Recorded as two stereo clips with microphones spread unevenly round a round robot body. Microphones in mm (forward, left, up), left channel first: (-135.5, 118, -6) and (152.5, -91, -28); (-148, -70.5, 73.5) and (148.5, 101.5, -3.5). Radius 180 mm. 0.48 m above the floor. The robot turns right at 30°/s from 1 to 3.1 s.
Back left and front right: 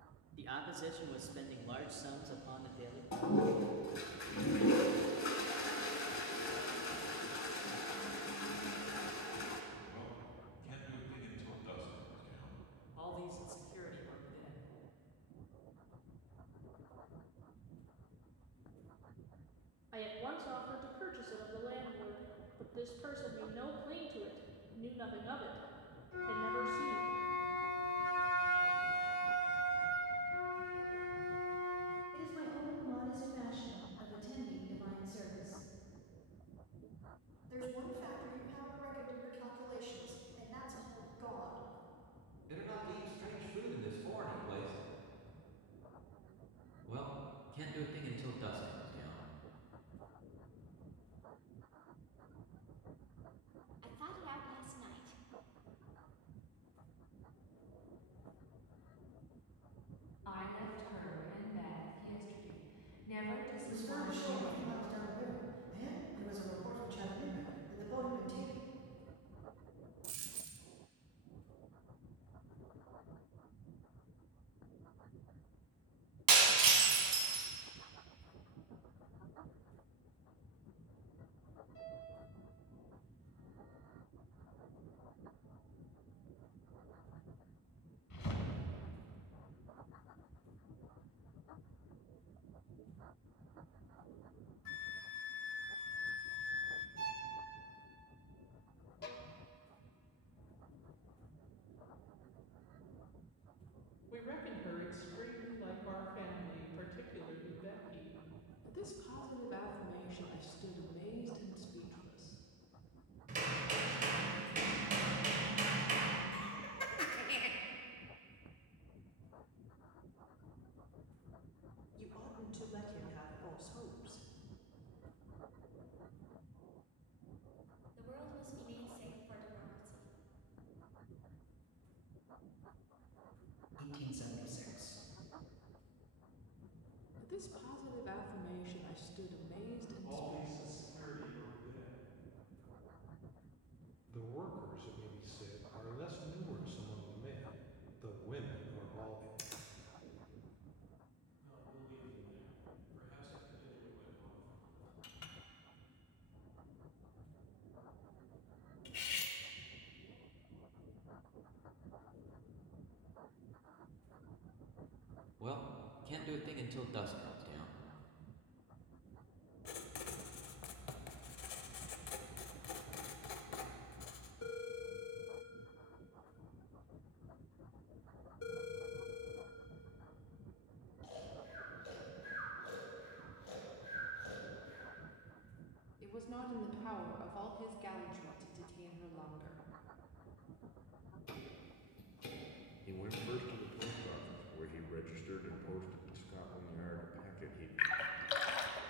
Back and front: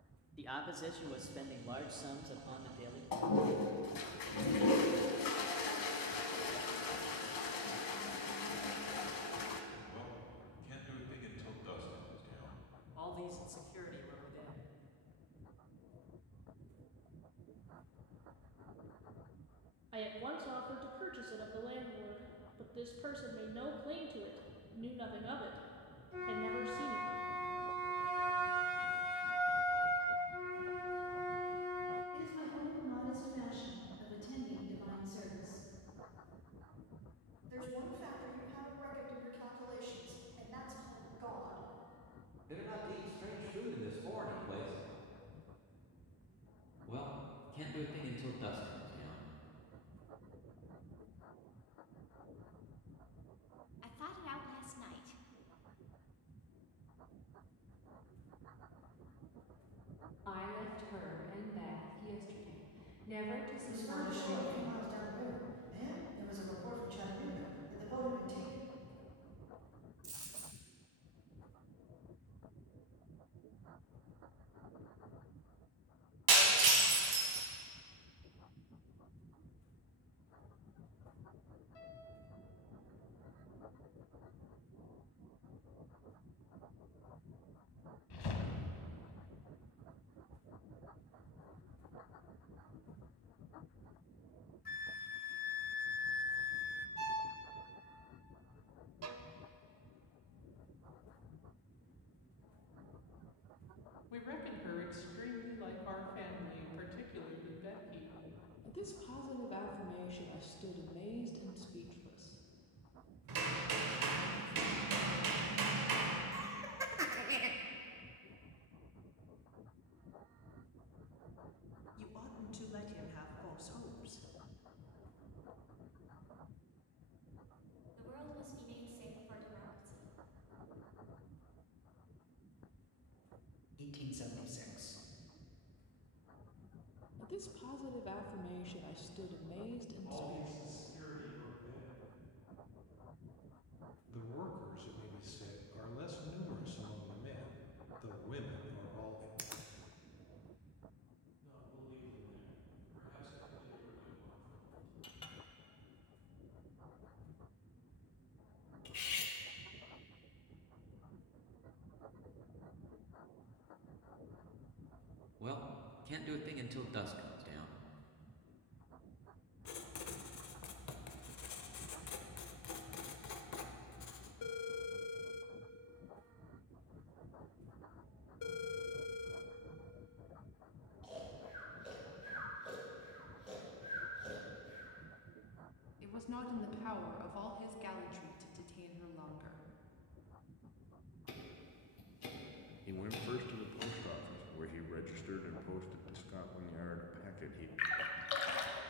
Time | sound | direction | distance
0.4 | a man speaking | 40° right | 0.8 m
3.1 | a toilet flushing | 160° right | 0.8 m
9.9 | a man speaking | 175° left | 2.5 m
12.9 | a man speaking | 170° left | 1.2 m
19.9 | a woman speaking | 30° left | 0.7 m
26.1 | a flute | 95° left | 1.9 m
32.1 | a woman speaking | 125° right | 2.5 m
37.5 | a woman speaking | 15° left | 3.5 m
42.5 | a man speaking | 35° right | 1.5 m
46.9 | a man speaking | 75° right | 1.2 m
53.8 | a woman speaking | 105° right | 0.9 m
60.2 | a woman speaking | 130° left | 3 m
63.6 | a man speaking | 20° left | 3 m
70.0 | a dropped coin | 45° right | 1.0 m
76.3 | breaking glass | straight ahead | 2.5 m
81.8 | a piano | 155° right | 2 m
88.1 | a whoosh | 170° right | 0.8 m
94.7 | a flute | 140° left | 0.5 m
97.0 | a violin | 25° left | 4.5 m
99.0 | a violin | 80° left | 0.7 m
104.1 | a woman speaking | 145° right | 1.4 m
108.6 | a woman speaking | 130° left | 0.9 m
113.3 | hammering | 30° left | 1.5 m
116.3 | laughter | 75° left | 0.8 m
122.0 | a woman speaking | 145° right | 1.1 m
128.0 | a woman speaking | 25° left | 2.5 m
133.8 | a man speaking | 170° right | 1.9 m
137.2 | a woman speaking | 130° left | 0.7 m
140.0 | a man speaking | 90° right | 4 m
144.1 | a man speaking | 130° right | 0.9 m
149.4 | a finger snap | 80° left | 0.7 m
151.4 | a man speaking | 70° right | 4 m
155.0 | a clink | 125° left | 0.7 m
158.8 | cutlery clinking | 165° left | 0.9 m
165.4 | a man speaking | 25° left | 0.8 m
169.7 | writing | 165° left | 0.6 m
174.4 | a phone ringing | 175° right | 0.6 m
181.0 | snoring | 120° left | 2.5 m
186.0 | a woman speaking | 145° right | 1.0 m
191.3 | ticking | 175° right | 1.5 m
192.9 | a man speaking | 170° left | 0.7 m
197.8 | a splash | 165° left | 0.7 m